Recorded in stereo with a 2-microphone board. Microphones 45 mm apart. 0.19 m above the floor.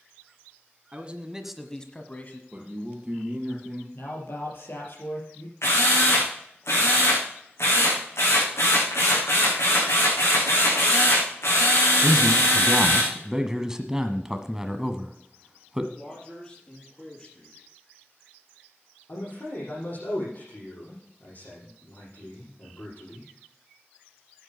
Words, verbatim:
I was in the midst of these preparations. But you will do meaner things. Now about Sapsworth. You... Aghast, begged her to sit down and talk the matter over. But lodgers in Queer Street. I'm afraid I must owe it to you, I said, lightly and brutally.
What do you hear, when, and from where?
0.9 s a man speaking: 30° right (ahead or behind), 1.5 m; by 2.4 s 40° left (ahead or behind), 1.4 m
2.5 s a man speaking: 25° right (ahead or behind), 4.5 m
3.9 s a man speaking: 60° left (ahead or behind), 4.5 m
5.6 s a drill: 85° left, 5.5 m
12.0 s a man speaking: 15° right (ahead or behind), 1.2 m
16.0 s a man speaking: 25° left (ahead or behind), 5 m
19.1 s a man speaking: 50° left (ahead or behind), 7 m